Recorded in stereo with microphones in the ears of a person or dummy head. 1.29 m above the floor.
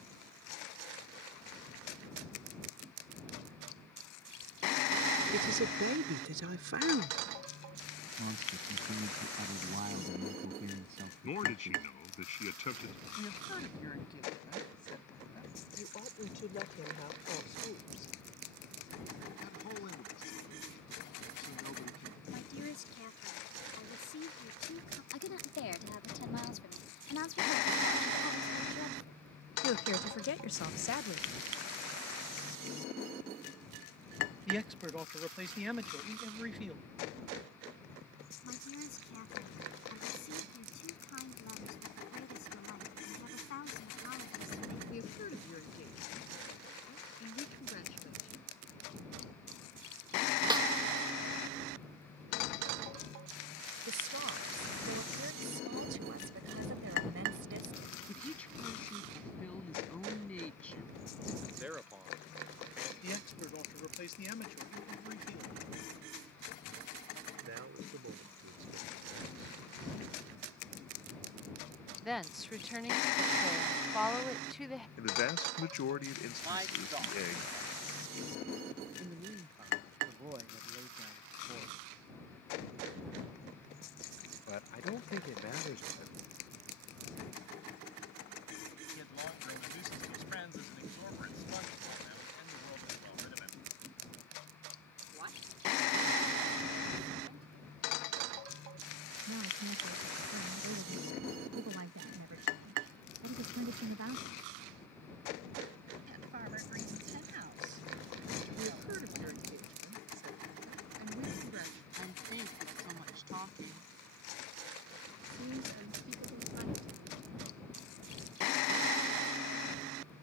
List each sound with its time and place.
5.3 s a man speaking: 70° right (ahead or behind)
8.2 s a man speaking: 35° right (ahead or behind)
11.2 s a man speaking: 30° left (ahead or behind)
13.2 s a woman speaking: 15° left (ahead or behind)
15.8 s a woman speaking: 50° left (ahead or behind)
19.4 s a man speaking: 65° left (ahead or behind)
22.3 s a woman speaking: 70° left (ahead or behind)
25.1 s a woman speaking: 75° left (ahead or behind)
29.6 s a woman speaking: 50° left (ahead or behind)
34.5 s a man speaking: 5° left (ahead or behind)
38.4 s a woman speaking: 55° left (ahead or behind)
44.9 s a woman speaking: 50° left (ahead or behind)
50.5 s a snare drum: 30° right (ahead or behind)
53.9 s a woman speaking: 60° right (ahead or behind)
58.1 s a woman speaking: 10° left (ahead or behind)
61.6 s a man speaking: 5° right (ahead or behind)
63.0 s a man speaking: 55° left (ahead or behind)
67.4 s a man speaking: 60° right (ahead or behind)
72.0 s a woman speaking: 5° right (ahead or behind)
75.0 s a man speaking: 45° left (ahead or behind)
76.4 s a man speaking: 15° right (ahead or behind)
79.0 s a man speaking: 25° right (ahead or behind)
84.5 s a man speaking: 35° left (ahead or behind)
89.0 s a man speaking: 70° left (ahead or behind)
95.1 s a woman speaking: 30° right (ahead or behind)
99.3 s a woman speaking: 80° right
106.1 s a woman speaking: 40° right (ahead or behind)
108.6 s a woman speaking: 65° right (ahead or behind)
112.0 s a woman speaking: 15° right (ahead or behind)
115.2 s a woman speaking: 70° right (ahead or behind)